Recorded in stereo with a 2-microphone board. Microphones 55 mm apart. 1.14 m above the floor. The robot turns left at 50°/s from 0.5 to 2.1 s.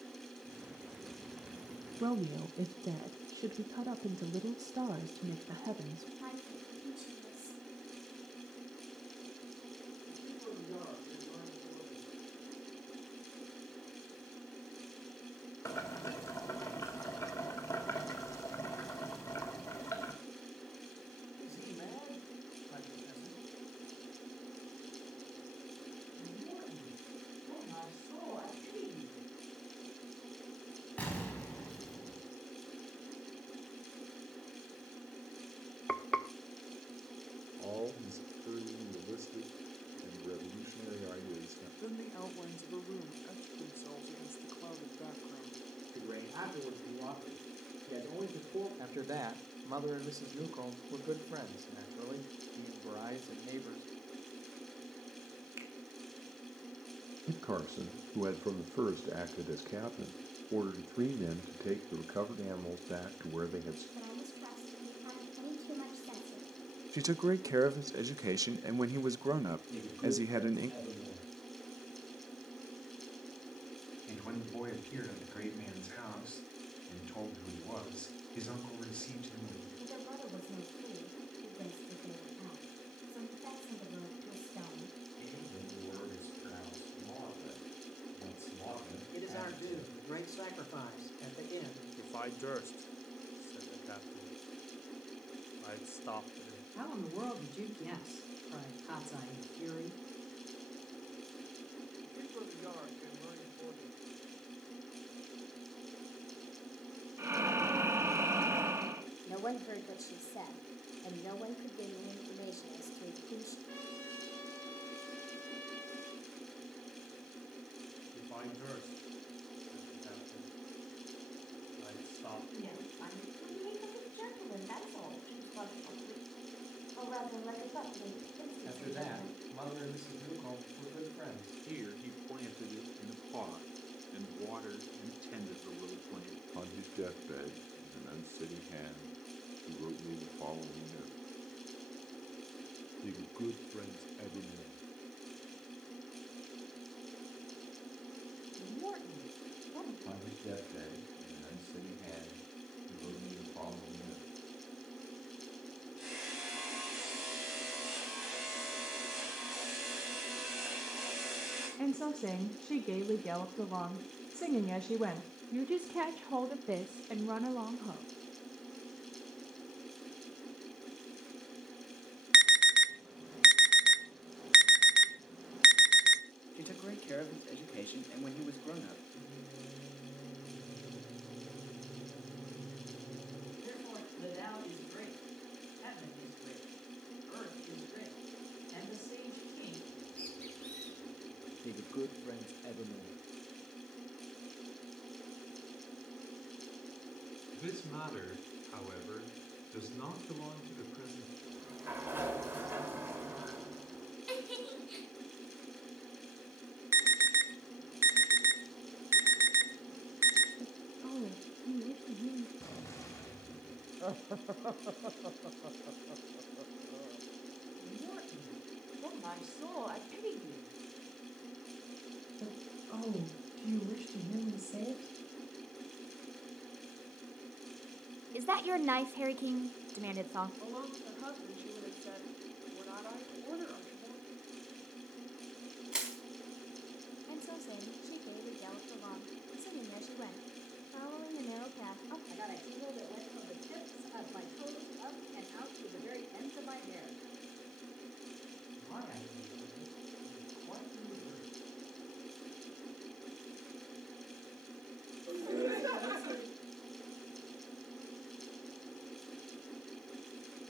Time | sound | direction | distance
2.0 | a woman speaking | 85° right | 0.7 m
6.2 | a woman speaking | 10° right (ahead or behind) | 7.5 m
10.1 | a man speaking | 35° left (ahead or behind) | 10 m
15.7 | boiling | 55° left (ahead or behind) | 3 m
21.4 | a man speaking | 65° left (ahead or behind) | 4 m
26.2 | a woman speaking | 5° right (ahead or behind) | 9 m
31.0 | an explosion | 25° left (ahead or behind) | 4.5 m
35.9 | frying | 10° left (ahead or behind) | 1.3 m
37.6 | a man speaking | 60° right (ahead or behind) | 1.7 m
41.8 | a woman speaking | 40° left (ahead or behind) | 1.2 m
45.9 | a man speaking | 85° right | 3 m
48.8 | a man speaking | 80° right | 1.2 m
55.6 | a finger snap | 55° right (ahead or behind) | 1.9 m
57.3 | a man speaking | 60° right (ahead or behind) | 0.8 m
64.0 | a woman speaking | 85° right | 4 m
66.9 | a man speaking | 85° right | 0.6 m
69.7 | a man speaking | 15° right (ahead or behind) | 8 m
74.1 | a man speaking | 20° left (ahead or behind) | 3 m
79.8 | a woman speaking | 25° right (ahead or behind) | 4.5 m
85.2 | a man speaking | 40° left (ahead or behind) | 8.5 m
89.1 | a man speaking | 85° left | 2.5 m
92.0 | a man speaking | 45° left (ahead or behind) | 0.8 m
96.8 | a woman speaking | 10° right (ahead or behind) | 2.5 m
102.0 | a man speaking | 45° right (ahead or behind) | 2 m
107.2 | breathing | 50° right (ahead or behind) | 1.5 m
109.3 | a woman speaking | 70° left (ahead or behind) | 1.8 m
113.7 | a trumpet | 25° left (ahead or behind) | 10 m
118.1 | a man speaking | 20° left (ahead or behind) | 6.5 m
122.5 | a woman speaking | 35° left (ahead or behind) | 5 m
128.7 | a man speaking | 10° right (ahead or behind) | 6.5 m
131.7 | a man speaking | 25° right (ahead or behind) | 1.5 m
136.6 | a man speaking | 45° right (ahead or behind) | 1.0 m
143.0 | a man speaking | 10° left (ahead or behind) | 0.6 m
148.6 | a woman speaking | 30° left (ahead or behind) | 2 m
150.1 | a man speaking | 5° right (ahead or behind) | 6.5 m
156.0 | hammering | 5° right (ahead or behind) | 6 m
161.8 | a woman speaking | 15° left (ahead or behind) | 1.1 m
165.5 | a woman speaking | 25° right (ahead or behind) | 0.7 m
172.3 | an alarm | 15° right (ahead or behind) | 0.5 m
176.5 | a man speaking | 30° left (ahead or behind) | 1.7 m
179.1 | singing | 20° left (ahead or behind) | 8 m
183.6 | a man speaking | 45° left (ahead or behind) | 9 m
189.9 | a bird | 25° left (ahead or behind) | 4.5 m
191.6 | a man speaking | 45° left (ahead or behind) | 1.0 m
197.6 | a man speaking | 20° left (ahead or behind) | 5 m
201.4 | a sliding door | 40° right (ahead or behind) | 3 m
204.3 | a giggle | 5° left (ahead or behind) | 4.5 m
206.9 | an alarm | 50° right (ahead or behind) | 1.0 m
210.6 | a woman speaking | centre (ahead or behind) | 1.3 m
212.6 | an explosion | 60° left (ahead or behind) | 3.5 m
214.0 | laughter | 40° right (ahead or behind) | 0.5 m
217.8 | a woman speaking | 15° right (ahead or behind) | 2.5 m
222.4 | a woman speaking | 10° right (ahead or behind) | 5 m
228.3 | a woman speaking | 40° right (ahead or behind) | 0.7 m
230.6 | a woman speaking | 25° right (ahead or behind) | 2.5 m
235.9 | crushing | 15° right (ahead or behind) | 3.5 m
237.3 | a woman speaking | 75° left (ahead or behind) | 1.5 m
242.3 | a woman speaking | 40° right (ahead or behind) | 3 m
248.8 | a man speaking | 25° left (ahead or behind) | 7.5 m
255.3 | laughter | 85° right | 1.9 m